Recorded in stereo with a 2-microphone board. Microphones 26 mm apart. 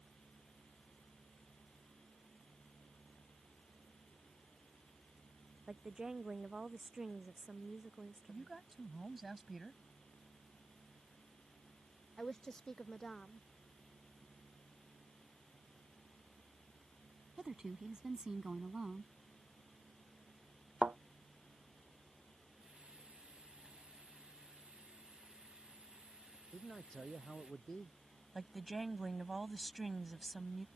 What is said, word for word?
Like the jangling of all the strings of some musical instrument. Have you got two rooms? Asked Peter. I wish to speak of Madame. Hitherto he has been seen going alone. Didn't I tell you how it would be? Like the jangling of all the strings of some music.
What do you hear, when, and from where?
5.7 s a woman speaking: 25° right (ahead or behind); by 8.5 s 20° right (ahead or behind)
8.3 s a man speaking: centre (ahead or behind)
12.2 s a woman speaking: 20° left (ahead or behind)
17.4 s a woman speaking: 35° right (ahead or behind)
20.8 s a thud: 65° right (ahead or behind)
22.6 s a running tap: 50° right (ahead or behind)
26.5 s a man speaking: 35° left (ahead or behind)
28.4 s a woman speaking: 5° left (ahead or behind)